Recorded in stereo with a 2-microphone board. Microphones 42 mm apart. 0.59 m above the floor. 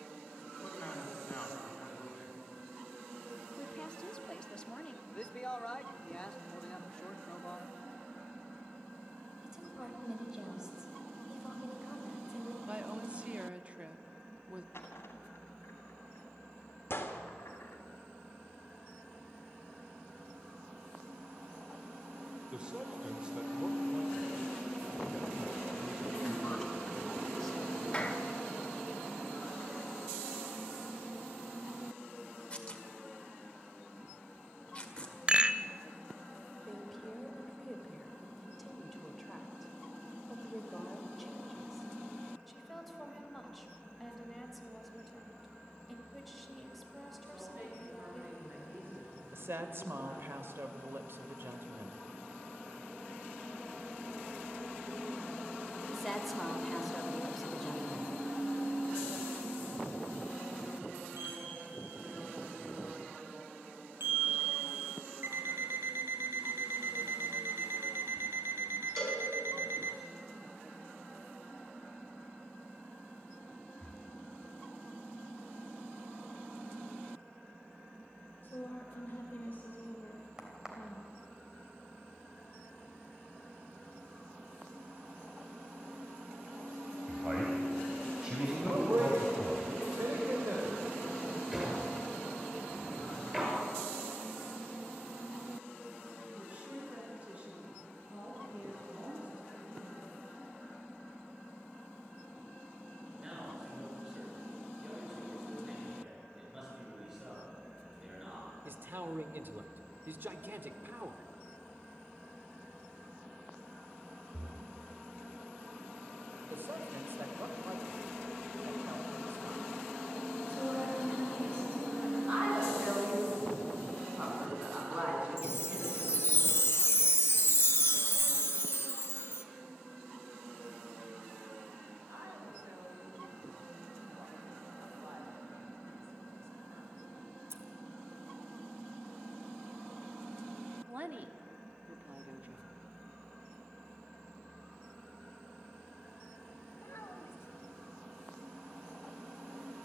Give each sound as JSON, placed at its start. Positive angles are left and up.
{"t": 0.6, "sound": "a man speaking", "side_deg": 30, "distance_m": 4.0}
{"t": 3.6, "sound": "a woman speaking", "side_deg": 20, "distance_m": 1.1}
{"t": 5.1, "sound": "a man speaking", "side_deg": 20, "distance_m": 1.0}
{"t": 9.4, "sound": "a woman speaking", "side_deg": -15, "distance_m": 3.5}
{"t": 12.7, "sound": "a woman speaking", "side_deg": -25, "distance_m": 0.7}
{"t": 14.7, "sound": "a dropped coin", "side_deg": 65, "distance_m": 2.0}
{"t": 16.9, "sound": "a gunshot", "side_deg": 55, "distance_m": 1.8}
{"t": 22.5, "sound": "a man speaking", "side_deg": -20, "distance_m": 2.0}
{"t": 26.1, "sound": "a man speaking", "side_deg": 0, "distance_m": 3.0}
{"t": 27.9, "sound": "a clap", "side_deg": 20, "distance_m": 2.0}
{"t": 32.5, "sound": "tearing paper", "side_deg": 25, "distance_m": 2.0}
{"t": 35.3, "sound": "a rattle", "side_deg": -25, "distance_m": 0.7}
{"t": 36.7, "sound": "a woman speaking", "side_deg": 0, "distance_m": 3.0}
{"t": 42.5, "sound": "a woman speaking", "side_deg": 0, "distance_m": 3.0}
{"t": 47.2, "sound": "a woman speaking", "side_deg": -50, "distance_m": 9.5}
{"t": 49.3, "sound": "a woman speaking", "side_deg": -60, "distance_m": 1.8}
{"t": 55.9, "sound": "a woman speaking", "side_deg": 0, "distance_m": 2.5}
{"t": 61.2, "sound": "a chime", "side_deg": -65, "distance_m": 3.5}
{"t": 65.2, "sound": "an alarm clock", "side_deg": -70, "distance_m": 2.0}
{"t": 69.0, "sound": "a cowbell", "side_deg": 10, "distance_m": 4.5}
{"t": 73.8, "sound": "breathing", "side_deg": 15, "distance_m": 2.5}
{"t": 78.4, "sound": "a woman speaking", "side_deg": 45, "distance_m": 2.5}
{"t": 80.4, "sound": "a crack", "side_deg": -15, "distance_m": 3.0}
{"t": 87.1, "sound": "a man speaking", "side_deg": -20, "distance_m": 2.5}
{"t": 88.6, "sound": "a man speaking", "side_deg": -60, "distance_m": 3.0}
{"t": 91.5, "sound": "a drawer", "side_deg": -10, "distance_m": 7.0}
{"t": 96.3, "sound": "a woman speaking", "side_deg": -30, "distance_m": 7.5}
{"t": 103.1, "sound": "a man speaking", "side_deg": -15, "distance_m": 10.0}
{"t": 108.7, "sound": "a man speaking", "side_deg": -50, "distance_m": 1.6}
{"t": 114.3, "sound": "a splash", "side_deg": -50, "distance_m": 1.8}
{"t": 116.5, "sound": "a man speaking", "side_deg": -55, "distance_m": 3.0}
{"t": 120.5, "sound": "a woman speaking", "side_deg": -35, "distance_m": 10.0}
{"t": 122.3, "sound": "a woman speaking", "side_deg": -30, "distance_m": 6.0}
{"t": 125.4, "sound": "a chime", "side_deg": 60, "distance_m": 1.0}
{"t": 132.1, "sound": "a woman speaking", "side_deg": -70, "distance_m": 4.0}
{"t": 137.5, "sound": "scissors", "side_deg": -70, "distance_m": 1.6}
{"t": 140.9, "sound": "a woman speaking", "side_deg": -35, "distance_m": 1.3}
{"t": 146.7, "sound": "a child speaking", "side_deg": 65, "distance_m": 1.9}